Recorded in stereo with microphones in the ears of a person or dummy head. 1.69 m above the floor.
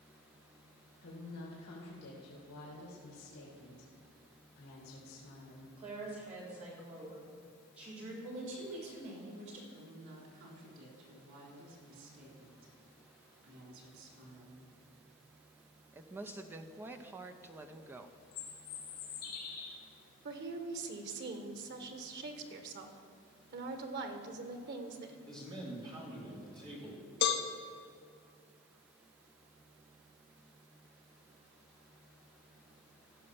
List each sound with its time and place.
1.0 s a woman speaking: 75° left (ahead or behind), 2 m
5.8 s a woman speaking: 40° right (ahead or behind), 4 m
8.2 s a woman speaking: 85° right, 5.5 m
9.7 s a woman speaking: 75° right (ahead or behind), 4 m
15.9 s a woman speaking: 15° right (ahead or behind), 0.7 m
18.3 s a bird: 45° left (ahead or behind), 3 m
20.2 s a woman speaking: 70° right (ahead or behind), 1.4 m
25.3 s a man speaking: 30° right (ahead or behind), 3 m
27.2 s a cowbell: 55° left (ahead or behind), 0.7 m